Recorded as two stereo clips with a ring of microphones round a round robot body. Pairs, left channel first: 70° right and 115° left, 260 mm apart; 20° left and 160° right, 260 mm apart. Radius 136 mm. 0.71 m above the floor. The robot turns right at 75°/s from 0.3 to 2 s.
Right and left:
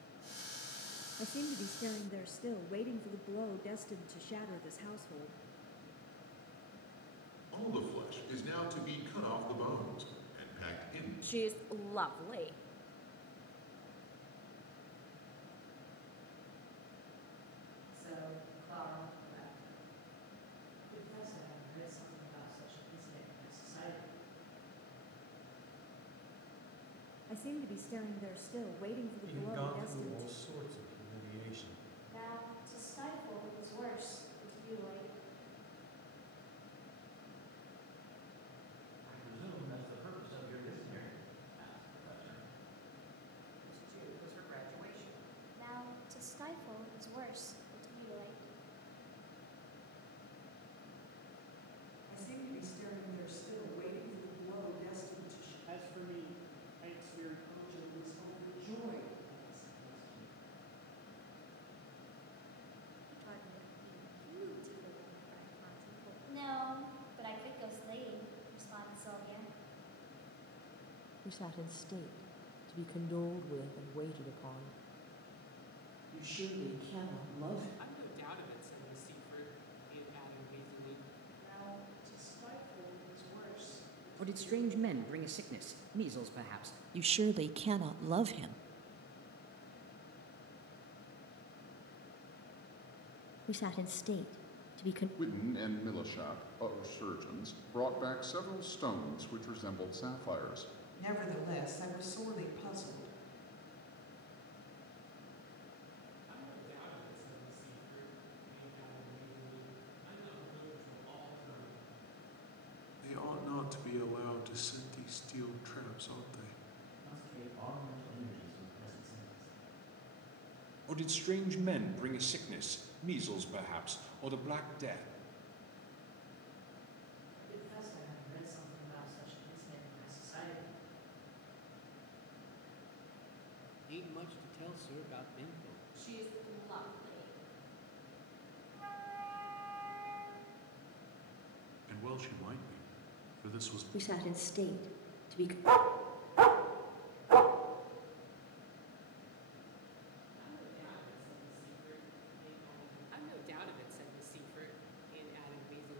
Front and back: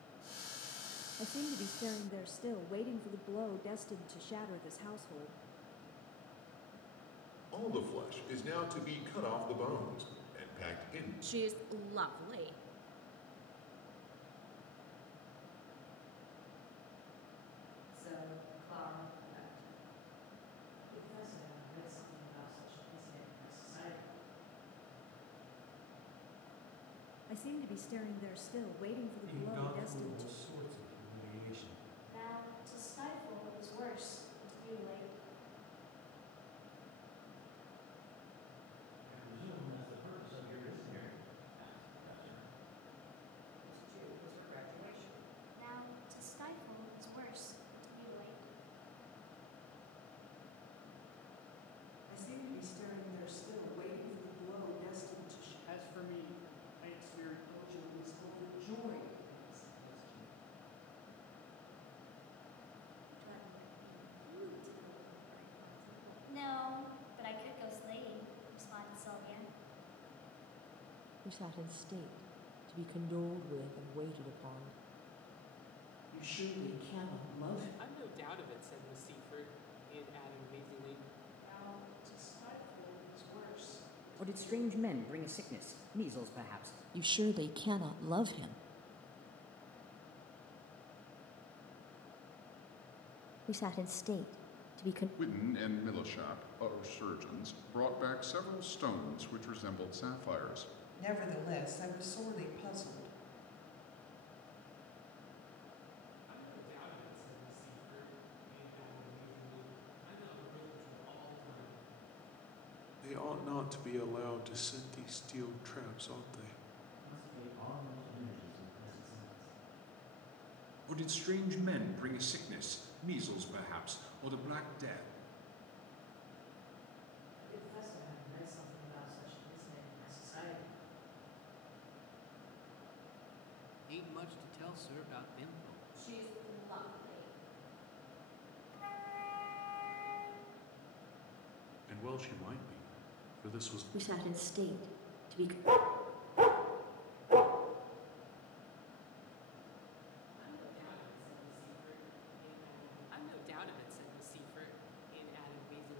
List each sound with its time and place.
1.2 s a woman speaking: 100° right, 0.7 m; by 5.4 s 40° right, 0.7 m
7.5 s a man speaking: 35° right, 3 m
11.2 s a woman speaking: 150° right, 0.7 m
17.9 s a woman speaking: 55° left, 5.5 m
20.8 s a woman speaking: 115° left, 8.5 m
27.3 s a woman speaking: 10° left, 1.1 m
29.3 s a man speaking: 170° right, 2.5 m
32.1 s a woman speaking: 15° left, 5 m
39.1 s a man speaking: 150° left, 3.5 m
43.6 s a man speaking: 140° left, 4.5 m
45.6 s a woman speaking: 170° right, 1.8 m
52.1 s a woman speaking: 15° right, 5.5 m
55.6 s a man speaking: 50° left, 1.4 m
57.5 s a woman speaking: 50° left, 5.5 m
63.1 s a woman speaking: 155° left, 2.5 m
66.2 s a woman speaking: 40° left, 3.5 m
71.2 s a woman speaking: 115° right, 0.7 m
76.1 s a woman speaking: 40° left, 2 m
77.8 s a man speaking: 45° right, 2 m
81.4 s a woman speaking: 50° left, 8 m
84.2 s a man speaking: 125° left, 0.8 m
86.9 s a woman speaking: 150° left, 0.5 m
93.5 s a woman speaking: 50° right, 0.6 m
95.2 s a man speaking: 5° left, 1.6 m
101.0 s a woman speaking: 40° right, 3.5 m
106.3 s a man speaking: 45° left, 6 m
113.0 s a man speaking: 65° right, 1.5 m
117.0 s a man speaking: 175° left, 6 m
120.9 s a man speaking: 175° left, 1.5 m
127.4 s a woman speaking: 155° left, 8.5 m
133.9 s a man speaking: 5° right, 1.5 m
135.9 s a woman speaking: 120° left, 6.5 m
138.7 s a flute: 30° left, 0.9 m
141.9 s a man speaking: 115° left, 2.0 m
143.9 s a woman speaking: 120° right, 1.2 m
145.7 s a dog barking: 140° left, 1.0 m
150.4 s a man speaking: 60° left, 4 m
153.1 s a man speaking: 55° left, 2.0 m